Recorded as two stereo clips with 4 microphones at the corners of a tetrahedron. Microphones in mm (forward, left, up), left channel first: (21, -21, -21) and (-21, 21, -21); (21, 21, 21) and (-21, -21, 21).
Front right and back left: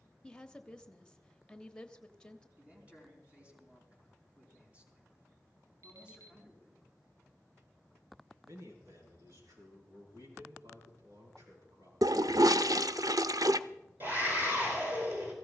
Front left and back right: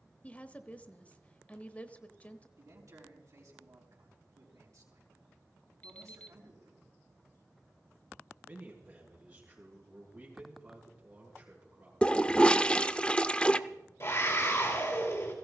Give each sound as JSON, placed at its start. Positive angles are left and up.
{"t": 0.2, "sound": "a woman speaking", "azimuth_deg": 15, "distance_m": 1.1}
{"t": 2.6, "sound": "a man speaking", "azimuth_deg": -160, "distance_m": 4.5}
{"t": 5.8, "sound": "an alarm clock", "azimuth_deg": 115, "distance_m": 1.5}
{"t": 8.4, "sound": "a man speaking", "azimuth_deg": 165, "distance_m": 7.0}
{"t": 12.0, "sound": "a toilet flushing", "azimuth_deg": 120, "distance_m": 0.5}
{"t": 14.0, "sound": "a scream", "azimuth_deg": 85, "distance_m": 2.5}